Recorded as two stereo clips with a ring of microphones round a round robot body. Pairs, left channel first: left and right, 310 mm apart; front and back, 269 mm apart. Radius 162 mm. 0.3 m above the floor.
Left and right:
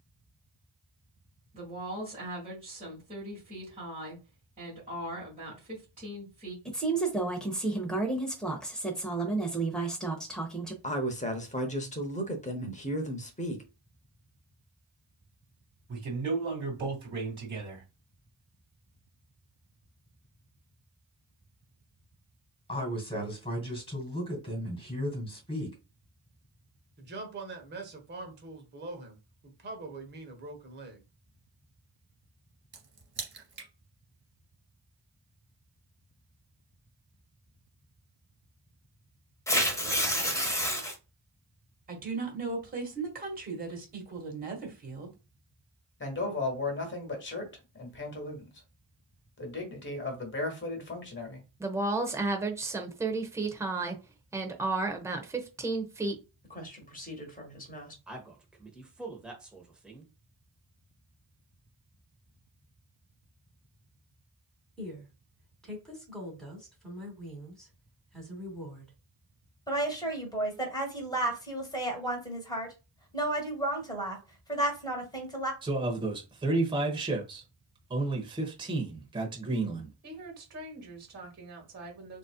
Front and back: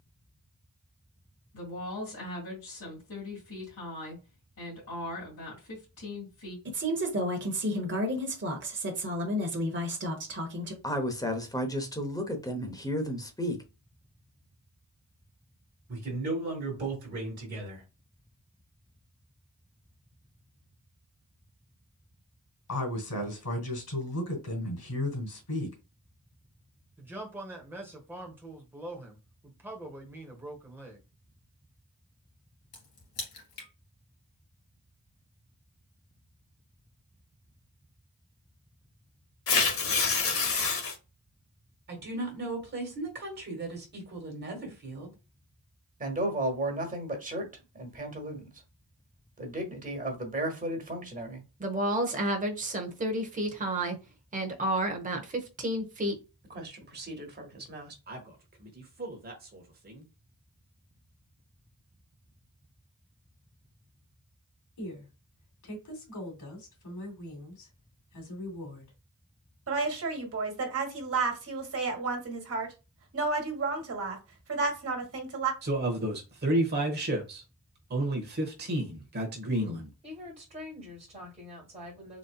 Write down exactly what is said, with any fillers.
The walls average some thirty feet high and are about fifteen feet... It seems as though I can see him guarding his flocks, said Solomon as Levi stopped talking to... I was satisfied just to look at them and hear them speak. We can no longer both reign together. I was satisfied just to look at them and hear them speak. To jump on that mess of farm tools below him would probably mean a broken leg. I do not know a place in the country that is equal to Netherfield. Sandoval wore nothing but shirt and pantaloons. The dignity of the barefooted functionary. The walls average some thirty feet high and are about fifteen feet... The question proceeded from his mouth. I've got a committee full of that sort of thing. Here, take this gold dust from my wings as a reward. But I assure you, boys, that as he laughs, he will say at once in his heart, no, I do wrong to laugh, for that's not a thing to laugh. So of those thirty-five ships, only fifteen got to Greenland. He heard strangers talking outside when those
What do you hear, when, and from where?
1.5 s a woman speaking: 25° right, 2.5 m
6.7 s a woman speaking: 175° left, 1.1 m
10.8 s a woman speaking: 60° left, 0.9 m
15.9 s a man speaking: 140° right, 1.8 m
22.7 s a woman speaking: 15° left, 2.5 m
27.0 s a man speaking: 105° right, 1.1 m
32.7 s a crack: 30° right, 2.5 m
39.5 s tearing paper: 10° left, 1.1 m
41.9 s a woman speaking: 140° right, 1.9 m
46.0 s a man speaking: 130° left, 1.5 m
51.6 s a woman speaking: 160° right, 0.9 m
56.4 s a woman speaking: 145° left, 1.5 m
58.1 s a man speaking: 175° right, 1.3 m
64.8 s a woman speaking: straight ahead, 2.5 m
69.7 s a woman speaking: 165° left, 1.6 m
75.6 s a man speaking: 155° right, 1.1 m
80.0 s a woman speaking: 125° right, 1.8 m